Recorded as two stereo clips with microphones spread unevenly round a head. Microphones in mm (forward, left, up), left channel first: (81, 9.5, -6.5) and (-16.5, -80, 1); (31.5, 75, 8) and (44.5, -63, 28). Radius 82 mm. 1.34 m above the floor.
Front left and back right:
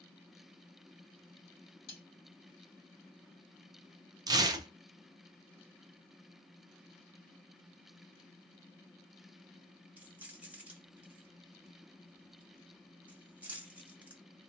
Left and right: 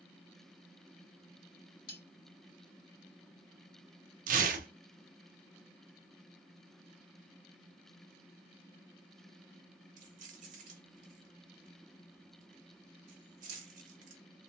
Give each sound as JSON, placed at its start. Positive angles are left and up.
{"t": 1.9, "sound": "cutlery clinking", "azimuth_deg": 75, "distance_m": 2.0}
{"t": 4.3, "sound": "tearing paper", "azimuth_deg": -80, "distance_m": 0.6}
{"t": 10.0, "sound": "keys jangling", "azimuth_deg": -60, "distance_m": 0.9}